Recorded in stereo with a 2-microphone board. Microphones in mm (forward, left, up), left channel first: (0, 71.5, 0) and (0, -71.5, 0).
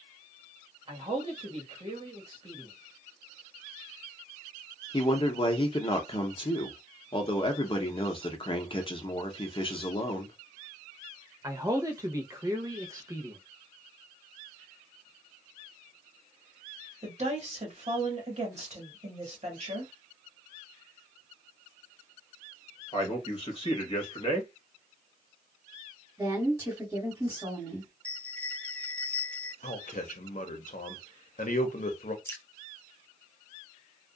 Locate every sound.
0.9 s a man speaking: 40° right (ahead or behind), 1.3 m
4.9 s a man speaking: 35° left (ahead or behind), 0.7 m
11.4 s a man speaking: 25° right (ahead or behind), 0.8 m
17.0 s a woman speaking: 50° right (ahead or behind), 1.2 m
22.9 s a man speaking: 40° left (ahead or behind), 1.2 m
26.2 s a woman speaking: 20° right (ahead or behind), 1.9 m
28.0 s a bell: 10° left (ahead or behind), 1.6 m
29.6 s a man speaking: 65° left (ahead or behind), 0.8 m
32.2 s dripping: 15° left (ahead or behind), 0.7 m